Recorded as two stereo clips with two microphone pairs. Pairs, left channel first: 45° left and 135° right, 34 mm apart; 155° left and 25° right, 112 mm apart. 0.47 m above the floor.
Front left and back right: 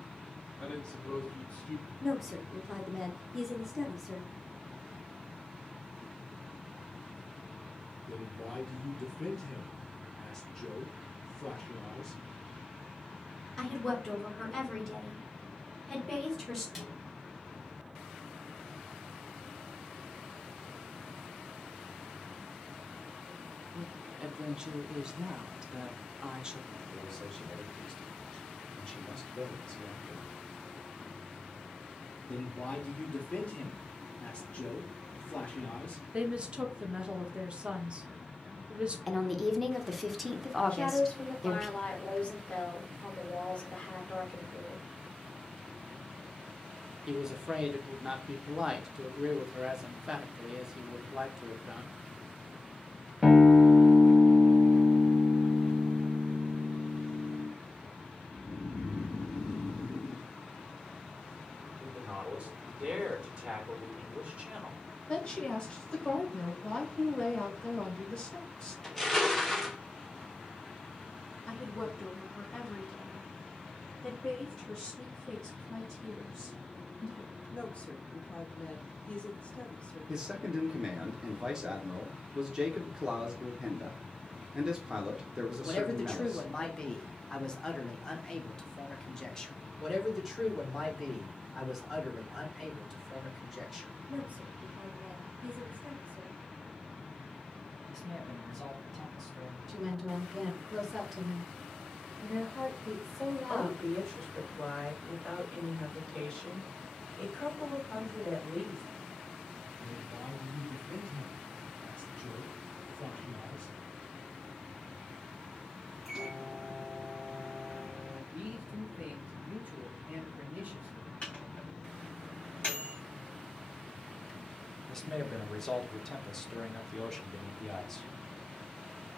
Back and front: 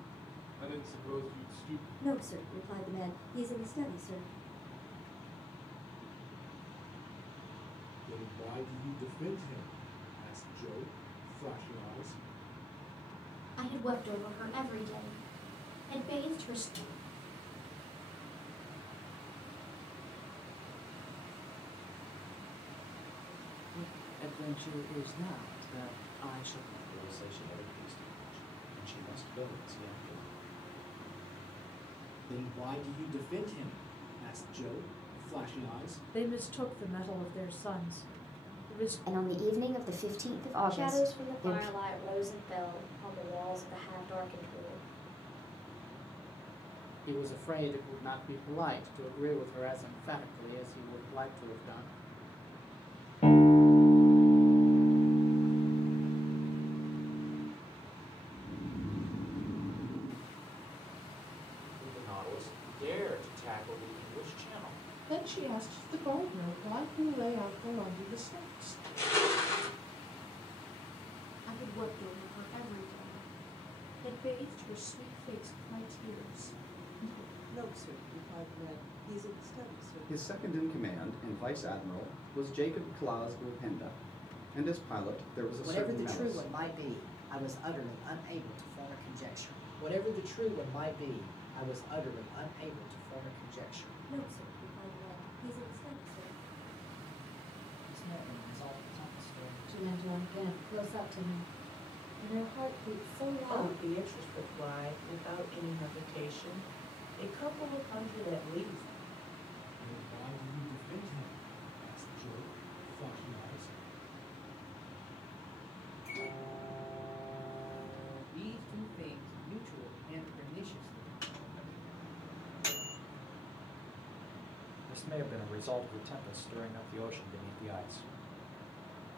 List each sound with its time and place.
0.6 s a man speaking: 5° right, 1.3 m; by 1.9 s 55° left, 1.7 m
2.0 s a woman speaking: 150° left, 0.8 m
8.1 s a man speaking: 115° left, 1.0 m
13.6 s a woman speaking: 135° left, 2.0 m
16.8 s a snare drum: 140° left, 2.5 m
23.7 s a woman speaking: 150° right, 0.7 m
26.7 s a man speaking: 120° left, 2 m
32.3 s a man speaking: 60° left, 1.0 m
36.1 s a woman speaking: 145° right, 0.8 m
39.1 s a woman speaking: 45° right, 0.8 m
40.7 s a woman speaking: 65° left, 1.5 m
47.1 s a man speaking: straight behind, 0.8 m
53.2 s a guitar: 145° left, 1.0 m
58.3 s snoring: 125° left, 1.7 m
61.8 s a man speaking: 85° right, 2 m
65.1 s a woman speaking: 15° right, 1.5 m
68.8 s crushing: 120° left, 1.4 m
71.5 s a woman speaking: 120° left, 1.9 m
77.5 s a woman speaking: 20° left, 1.1 m
80.1 s a man speaking: 155° right, 0.8 m
85.6 s a man speaking: straight ahead, 1.0 m
89.8 s a man speaking: 135° left, 2.5 m
94.1 s a woman speaking: 130° right, 1.5 m
97.9 s a man speaking: 145° left, 2.5 m
99.7 s a woman speaking: 40° right, 1.2 m
103.5 s a woman speaking: 120° left, 3 m
109.8 s a man speaking: 110° left, 3 m
116.0 s a microwave: 145° left, 2.5 m
118.3 s a man speaking: 115° right, 1.6 m
121.2 s a microwave: 100° left, 2.5 m
124.9 s a man speaking: straight ahead, 0.7 m